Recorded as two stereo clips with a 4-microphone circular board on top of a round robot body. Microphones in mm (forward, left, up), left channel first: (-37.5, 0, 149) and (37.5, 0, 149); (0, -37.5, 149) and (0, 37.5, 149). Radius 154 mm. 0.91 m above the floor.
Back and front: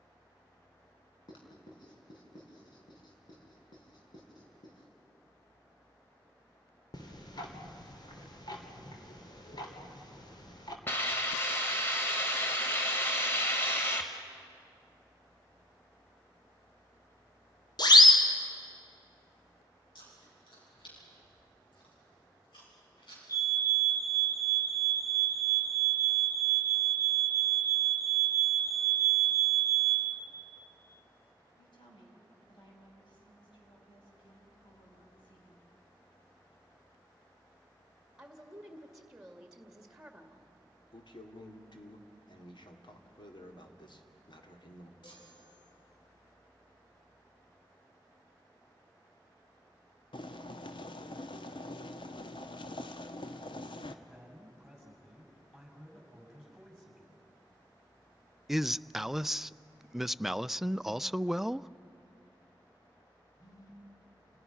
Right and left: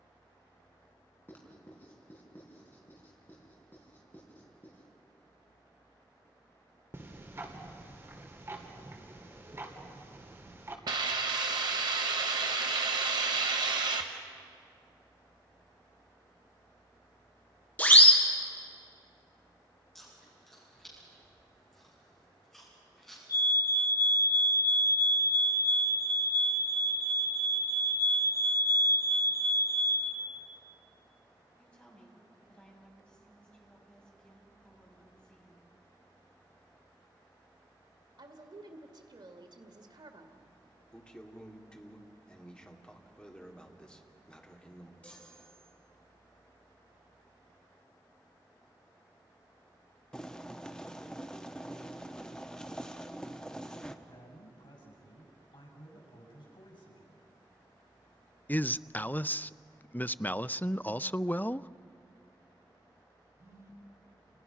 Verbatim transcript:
You tell me, and I am ready to see Mister Lopez again before we're done this evening. I was alluding particularly to Missus Carbuncle. Book your room too, and we shall talk further about this matter in the morning. Then, presently, I heard a boy's voice again. Is Alice, Miss Malison, also well?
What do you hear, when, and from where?
1.3 s writing: 155° right, 5 m
6.9 s ticking: 150° left, 2.5 m
10.9 s a hiss: 115° left, 1.1 m
17.8 s a siren: 160° right, 2.5 m
19.9 s chewing: 175° right, 9.5 m
23.3 s a fire alarm: 130° right, 7 m
31.6 s a woman speaking: 170° right, 6 m
38.2 s a woman speaking: 85° left, 2.5 m
40.9 s a man speaking: 170° right, 2.5 m
45.0 s a chime: 165° right, 4.5 m
50.1 s boiling: 170° right, 0.9 m
54.0 s a man speaking: 90° right, 7 m
58.5 s a man speaking: 80° right, 0.6 m
63.4 s a phone buzzing: 140° left, 2.5 m